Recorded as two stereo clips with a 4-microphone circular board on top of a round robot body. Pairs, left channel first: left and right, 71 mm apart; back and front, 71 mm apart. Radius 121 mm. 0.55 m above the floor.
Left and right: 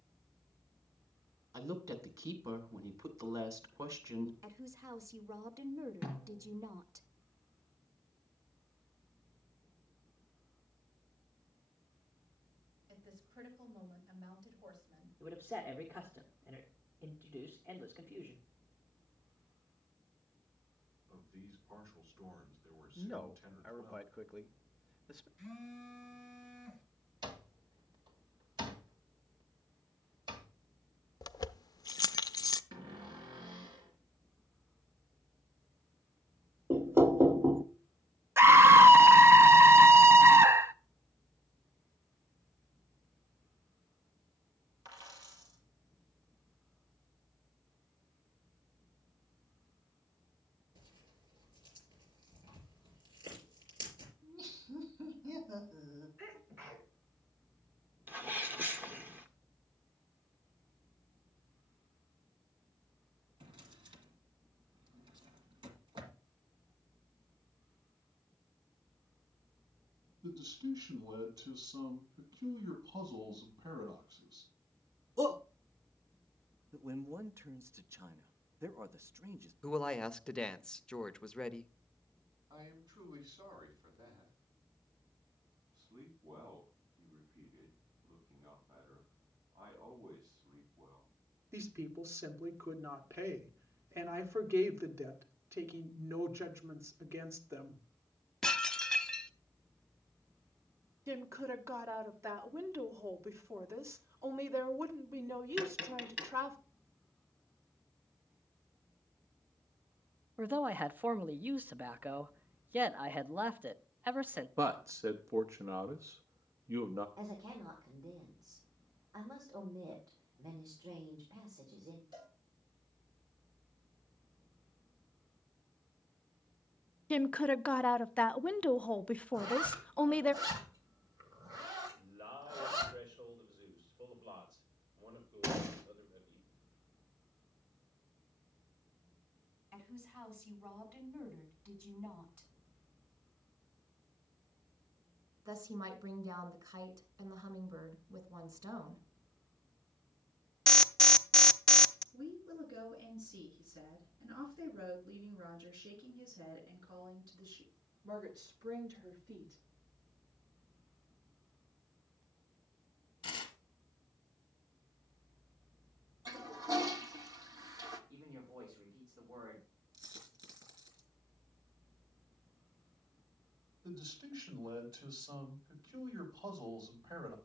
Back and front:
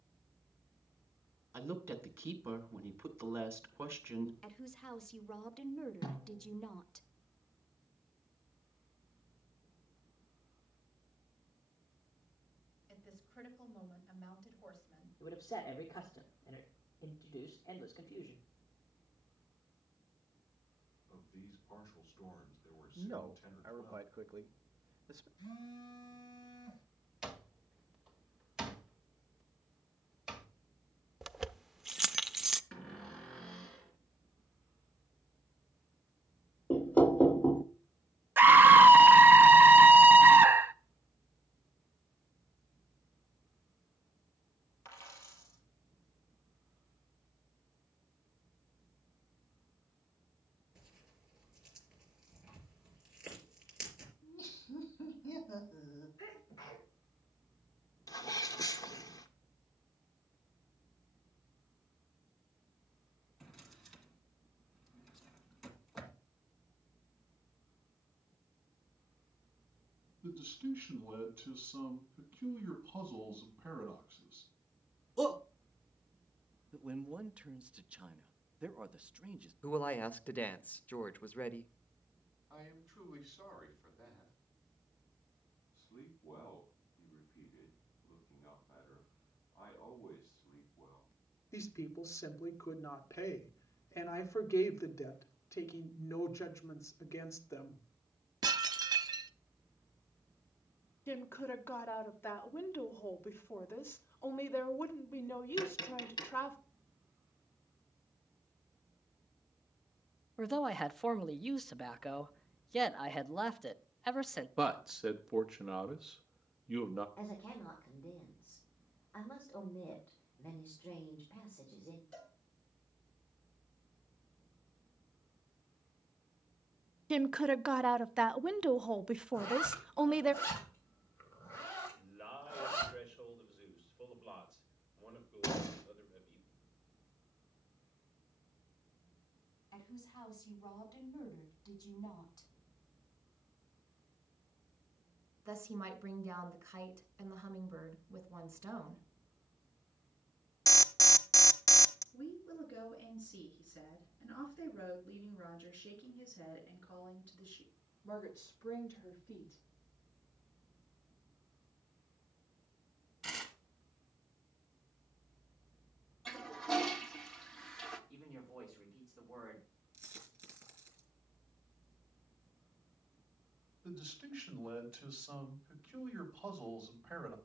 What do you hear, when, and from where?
1.5 s a woman speaking: 55° right, 2.5 m
4.4 s a woman speaking: 100° right, 1.6 m
6.0 s a snare drum: 160° right, 6.5 m
12.9 s a woman speaking: 100° right, 4.5 m
15.2 s a man speaking: 150° right, 1.8 m
21.1 s a man speaking: 135° right, 6 m
22.9 s a man speaking: 10° right, 0.9 m
25.4 s a phone buzzing: 170° right, 2 m
27.2 s an alarm clock: 85° right, 1.8 m
31.2 s keys jangling: 80° left, 0.5 m
32.7 s a cupboard door: 100° right, 3.5 m
36.7 s knocking: 125° right, 0.7 m
38.4 s a scream: 50° right, 0.8 m
44.9 s a dropped coin: 125° right, 2.5 m
50.8 s tearing paper: 85° right, 4 m
54.2 s laughter: 125° right, 4.5 m
56.2 s a sneeze: 145° right, 6 m
58.1 s a sneeze: 155° right, 1.5 m
63.4 s a drawer: 95° right, 1.8 m
70.2 s a man speaking: 65° right, 5 m
75.2 s a shout: 90° right, 1.5 m
76.7 s a man speaking: 70° right, 0.8 m
79.6 s a woman speaking: 150° left, 0.9 m
82.5 s a man speaking: 95° right, 6.5 m
85.7 s a man speaking: 120° right, 4.5 m
91.5 s a woman speaking: 140° right, 2 m
98.4 s dishes clattering: 10° left, 0.9 m
101.1 s a woman speaking: 130° right, 1.9 m
105.6 s tapping: 160° right, 3.5 m
110.4 s a man speaking: 100° right, 0.7 m
114.6 s a man speaking: 80° right, 0.9 m
117.2 s a woman speaking: 120° right, 2.5 m
122.1 s a cowbell: 105° right, 7.5 m
127.1 s a woman speaking: 55° left, 0.6 m
129.3 s a zipper: 125° right, 2.5 m
131.9 s a man speaking: 85° right, 3.5 m
135.4 s a door slam: 140° right, 1.9 m
139.7 s a woman speaking: 150° right, 6 m
145.4 s a woman speaking: 55° right, 2.5 m
150.7 s an alarm: 165° left, 0.7 m
152.1 s a woman speaking: 115° right, 7.5 m
158.0 s a woman speaking: 125° right, 8 m
163.2 s tearing paper: 85° left, 0.6 m
166.2 s a toilet flushing: 100° right, 1.5 m
168.1 s a man speaking: 90° right, 3.5 m
169.9 s a dropped coin: 60° right, 3 m
173.8 s a man speaking: 80° right, 4 m